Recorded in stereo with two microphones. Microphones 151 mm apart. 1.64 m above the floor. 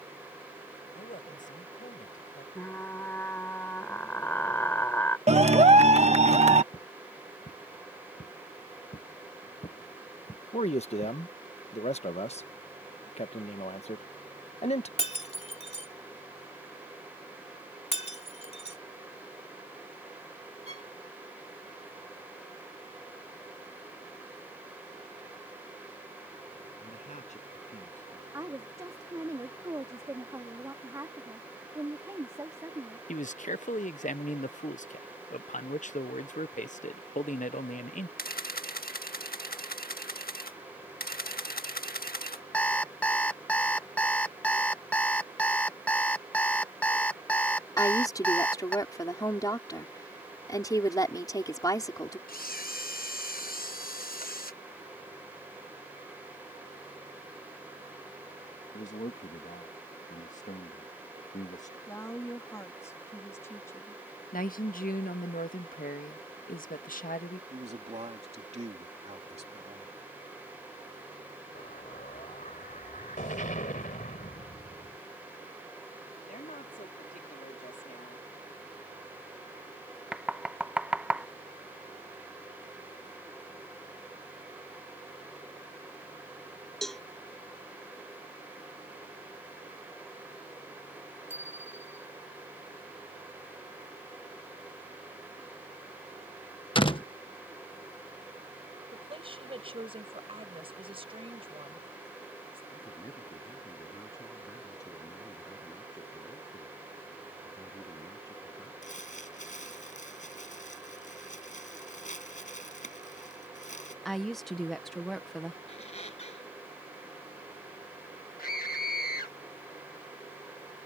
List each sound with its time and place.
0.9 s a man speaking: 60° left (ahead or behind)
2.5 s frying: 15° left (ahead or behind)
5.3 s a clap: 45° right (ahead or behind)
6.7 s footsteps: 70° left (ahead or behind); by 11.2 s 10° left (ahead or behind)
10.5 s a man speaking: 45° left (ahead or behind)
15.0 s breaking glass: 40° left (ahead or behind)
20.7 s a violin: 45° right (ahead or behind)
26.8 s a man speaking: 50° left (ahead or behind)
28.3 s a woman speaking: 20° right (ahead or behind)
33.1 s a man speaking: 55° left (ahead or behind)
38.2 s a camera shutter: 80° left
42.5 s an alarm clock: 10° left (ahead or behind)
47.8 s a woman speaking: 25° left (ahead or behind)
52.3 s a camera shutter: 75° left (ahead or behind)
58.7 s a man speaking: 55° left (ahead or behind)
61.9 s a woman speaking: 20° left (ahead or behind)
64.3 s a woman speaking: 65° left (ahead or behind)
67.5 s a man speaking: 45° right (ahead or behind)
71.5 s an explosion: 60° left (ahead or behind)
76.3 s a woman speaking: 60° left (ahead or behind)
80.1 s knocking: 5° right (ahead or behind)
86.8 s a cowbell: centre (ahead or behind)
91.3 s a bicycle bell: 15° left (ahead or behind)
96.8 s a door slam: 35° left (ahead or behind)
98.9 s a woman speaking: 35° right (ahead or behind)
102.7 s a man speaking: 25° left (ahead or behind)
108.8 s crumpling: 55° left (ahead or behind)
114.0 s a woman speaking: centre (ahead or behind)
115.7 s a squeak: 45° left (ahead or behind)
118.4 s a scream: 75° left (ahead or behind)